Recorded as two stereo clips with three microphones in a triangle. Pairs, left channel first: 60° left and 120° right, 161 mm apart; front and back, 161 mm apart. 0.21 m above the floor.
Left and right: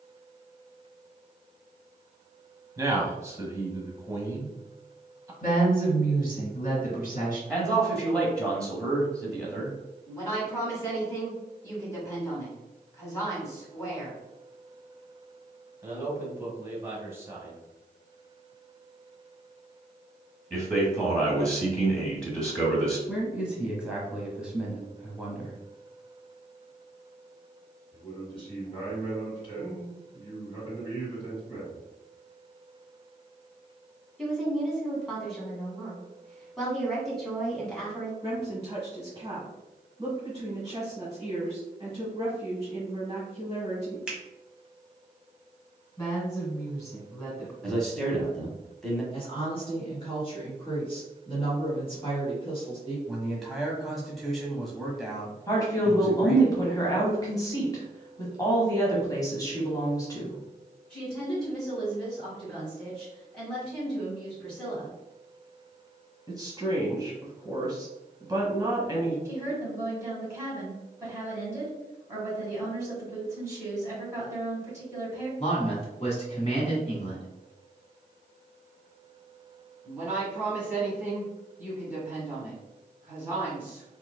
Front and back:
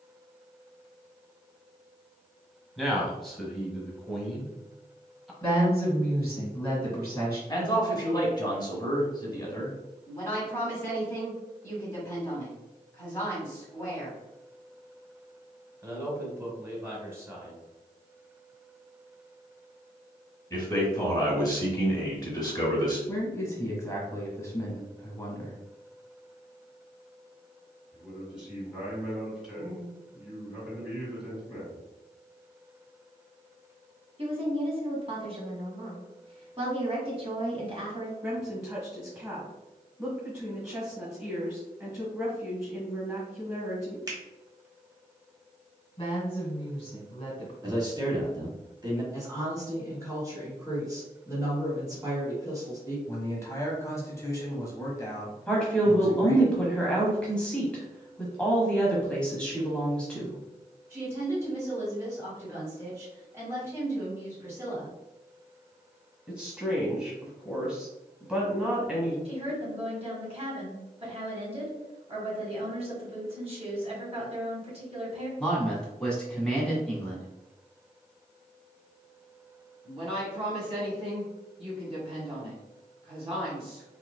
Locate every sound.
2.8 s a man speaking: 90° right, 1.0 m
5.4 s a woman speaking: 75° left, 2.0 m
7.5 s a man speaking: 15° right, 1.0 m
10.1 s a woman speaking: 40° left, 1.2 m
15.8 s a man speaking: 150° right, 1.1 m
20.5 s a man speaking: 15° right, 1.0 m
23.1 s a man speaking: 45° right, 1.1 m
27.9 s a man speaking: 95° left, 2.0 m
34.2 s a woman speaking: 145° left, 1.4 m
38.2 s a woman speaking: 135° right, 1.5 m
44.1 s a finger snap: 165° left, 1.2 m
46.0 s a woman speaking: straight ahead, 1.8 m
47.6 s a man speaking: 145° left, 1.1 m
49.1 s a woman speaking: 115° left, 1.6 m
53.1 s a man speaking: 25° right, 1.2 m
55.5 s a woman speaking: 75° left, 1.0 m
60.9 s a woman speaking: 135° left, 1.6 m
66.3 s a woman speaking: 105° right, 1.2 m
69.2 s a woman speaking: straight behind, 1.9 m
75.4 s a man speaking: 80° left, 1.4 m
79.8 s a woman speaking: 170° left, 1.4 m